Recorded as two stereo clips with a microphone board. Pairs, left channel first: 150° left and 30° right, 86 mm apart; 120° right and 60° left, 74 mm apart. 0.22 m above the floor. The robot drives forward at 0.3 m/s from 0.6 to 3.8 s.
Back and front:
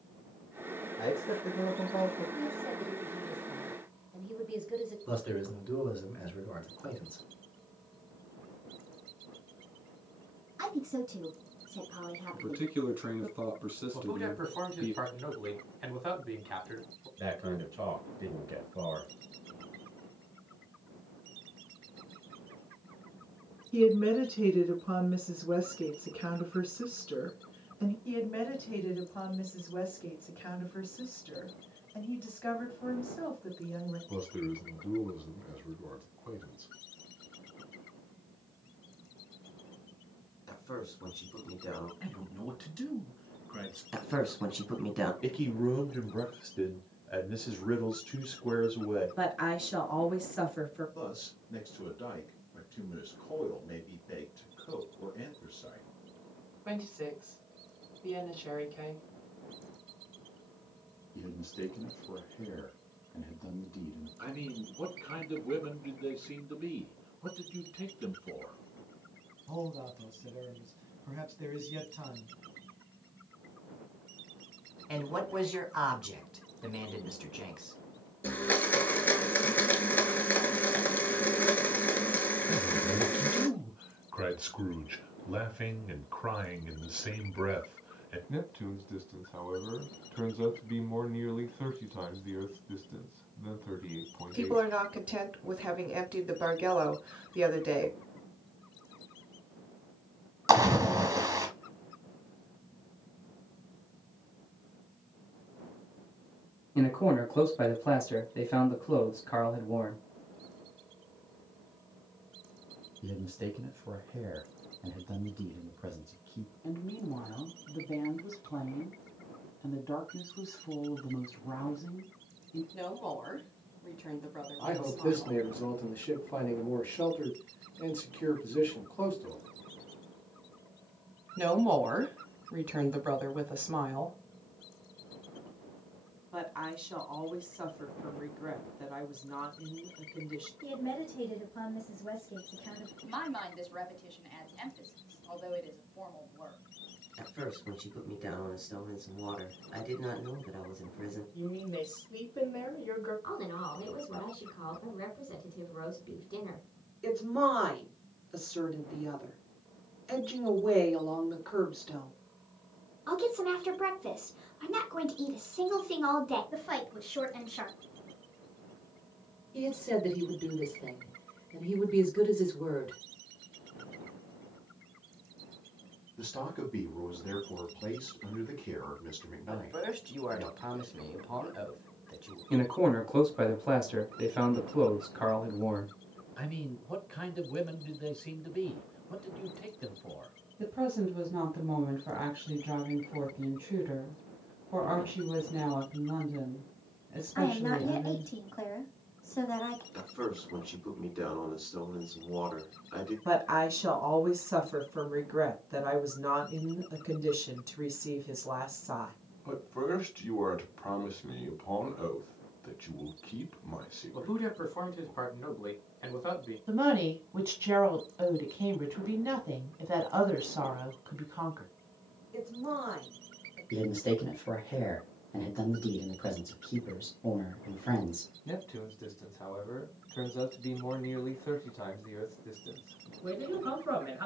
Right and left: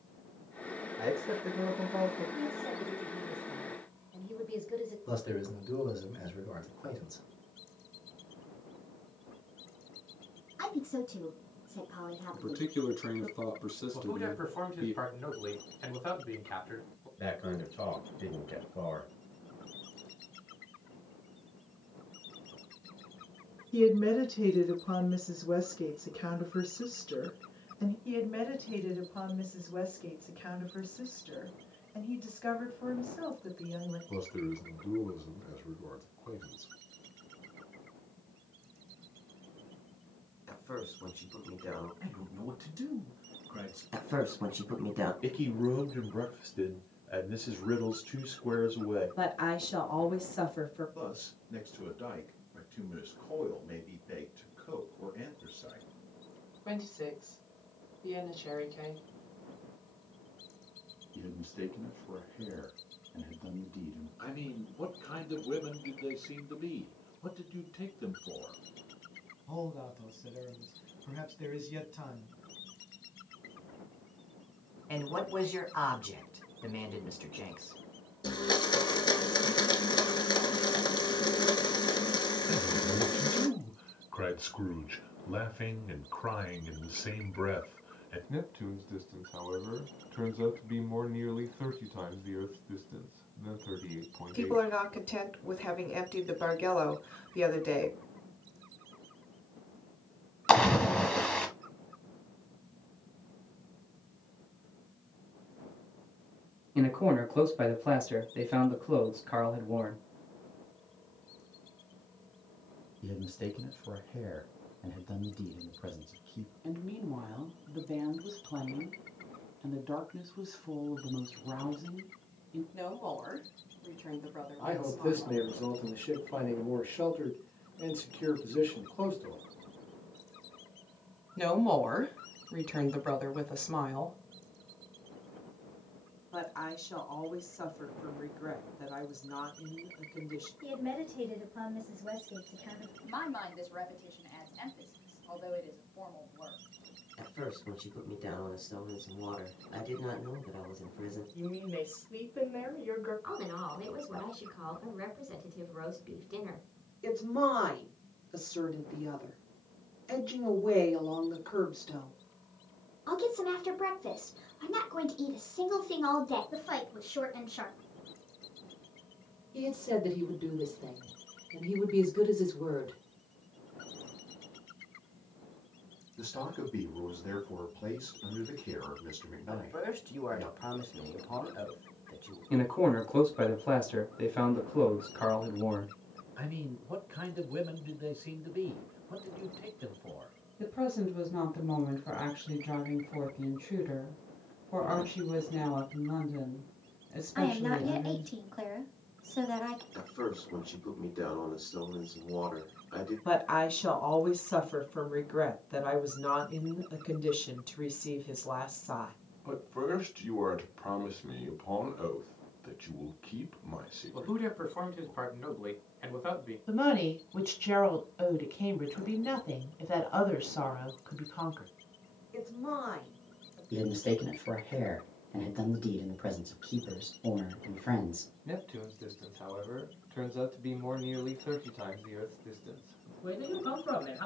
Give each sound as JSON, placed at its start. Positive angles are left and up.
{"t": 1.0, "sound": "a man speaking", "azimuth_deg": 115, "distance_m": 1.3}
{"t": 2.3, "sound": "a woman speaking", "azimuth_deg": -45, "distance_m": 1.4}
{"t": 5.1, "sound": "a man speaking", "azimuth_deg": -140, "distance_m": 2.5}
{"t": 10.6, "sound": "a woman speaking", "azimuth_deg": -80, "distance_m": 2.5}
{"t": 12.3, "sound": "a man speaking", "azimuth_deg": -95, "distance_m": 1.9}
{"t": 13.9, "sound": "a man speaking", "azimuth_deg": -110, "distance_m": 1.3}
{"t": 17.2, "sound": "a man speaking", "azimuth_deg": -80, "distance_m": 3.0}
{"t": 23.7, "sound": "a woman speaking", "azimuth_deg": -100, "distance_m": 2.5}
{"t": 28.1, "sound": "a woman speaking", "azimuth_deg": -170, "distance_m": 1.6}
{"t": 34.1, "sound": "a man speaking", "azimuth_deg": -95, "distance_m": 1.6}
{"t": 40.5, "sound": "a man speaking", "azimuth_deg": -170, "distance_m": 2.0}
{"t": 42.0, "sound": "a man speaking", "azimuth_deg": 70, "distance_m": 1.7}
{"t": 43.9, "sound": "a man speaking", "azimuth_deg": 60, "distance_m": 1.4}
{"t": 45.2, "sound": "a man speaking", "azimuth_deg": -145, "distance_m": 1.1}
{"t": 49.2, "sound": "a woman speaking", "azimuth_deg": -110, "distance_m": 3.0}
{"t": 51.0, "sound": "a man speaking", "azimuth_deg": -175, "distance_m": 1.5}
{"t": 56.6, "sound": "a woman speaking", "azimuth_deg": -100, "distance_m": 3.0}
{"t": 61.1, "sound": "a man speaking", "azimuth_deg": -170, "distance_m": 1.4}
{"t": 64.2, "sound": "a man speaking", "azimuth_deg": -95, "distance_m": 2.5}
{"t": 69.5, "sound": "a man speaking", "azimuth_deg": -75, "distance_m": 1.7}
{"t": 74.9, "sound": "a man speaking", "azimuth_deg": -100, "distance_m": 1.2}
{"t": 78.2, "sound": "a blender", "azimuth_deg": -140, "distance_m": 0.5}
{"t": 82.5, "sound": "a man speaking", "azimuth_deg": -85, "distance_m": 1.2}
{"t": 88.3, "sound": "a man speaking", "azimuth_deg": 25, "distance_m": 1.0}
{"t": 94.3, "sound": "a woman speaking", "azimuth_deg": -85, "distance_m": 1.1}
{"t": 100.5, "sound": "a splash", "azimuth_deg": -55, "distance_m": 1.1}
{"t": 106.8, "sound": "a man speaking", "azimuth_deg": 125, "distance_m": 1.3}
{"t": 113.0, "sound": "a man speaking", "azimuth_deg": -60, "distance_m": 1.1}
{"t": 116.6, "sound": "a woman speaking", "azimuth_deg": 145, "distance_m": 1.5}
{"t": 122.7, "sound": "a woman speaking", "azimuth_deg": -145, "distance_m": 1.4}
{"t": 124.6, "sound": "a man speaking", "azimuth_deg": -165, "distance_m": 1.5}
{"t": 131.4, "sound": "a woman speaking", "azimuth_deg": -60, "distance_m": 1.0}
{"t": 136.3, "sound": "a woman speaking", "azimuth_deg": -105, "distance_m": 1.5}
{"t": 140.6, "sound": "a woman speaking", "azimuth_deg": 120, "distance_m": 1.8}
{"t": 143.0, "sound": "a woman speaking", "azimuth_deg": -130, "distance_m": 1.4}
{"t": 147.2, "sound": "a man speaking", "azimuth_deg": -115, "distance_m": 3.0}
{"t": 151.3, "sound": "a woman speaking", "azimuth_deg": 180, "distance_m": 2.0}
{"t": 153.2, "sound": "a woman speaking", "azimuth_deg": 135, "distance_m": 3.0}
{"t": 157.0, "sound": "a woman speaking", "azimuth_deg": -120, "distance_m": 3.0}
{"t": 163.1, "sound": "a woman speaking", "azimuth_deg": -110, "distance_m": 2.5}
{"t": 166.5, "sound": "a woman speaking", "azimuth_deg": -125, "distance_m": 2.0}
{"t": 169.5, "sound": "a woman speaking", "azimuth_deg": -125, "distance_m": 3.0}
{"t": 176.2, "sound": "a man speaking", "azimuth_deg": -140, "distance_m": 1.7}
{"t": 179.5, "sound": "a man speaking", "azimuth_deg": -105, "distance_m": 1.0}
{"t": 182.5, "sound": "a man speaking", "azimuth_deg": -100, "distance_m": 1.0}
{"t": 186.4, "sound": "a man speaking", "azimuth_deg": 80, "distance_m": 1.1}
{"t": 190.6, "sound": "a woman speaking", "azimuth_deg": -75, "distance_m": 1.3}
{"t": 197.3, "sound": "a woman speaking", "azimuth_deg": 150, "distance_m": 1.2}
{"t": 199.9, "sound": "a man speaking", "azimuth_deg": -115, "distance_m": 2.5}
{"t": 203.2, "sound": "a woman speaking", "azimuth_deg": -65, "distance_m": 1.7}
{"t": 209.4, "sound": "a man speaking", "azimuth_deg": -170, "distance_m": 1.6}
{"t": 214.1, "sound": "a man speaking", "azimuth_deg": 180, "distance_m": 1.4}
{"t": 216.7, "sound": "a woman speaking", "azimuth_deg": -80, "distance_m": 1.4}
{"t": 222.3, "sound": "a woman speaking", "azimuth_deg": -80, "distance_m": 1.3}
{"t": 223.7, "sound": "a man speaking", "azimuth_deg": 175, "distance_m": 1.6}
{"t": 228.4, "sound": "a man speaking", "azimuth_deg": 120, "distance_m": 1.2}
{"t": 233.2, "sound": "a man speaking", "azimuth_deg": -85, "distance_m": 3.0}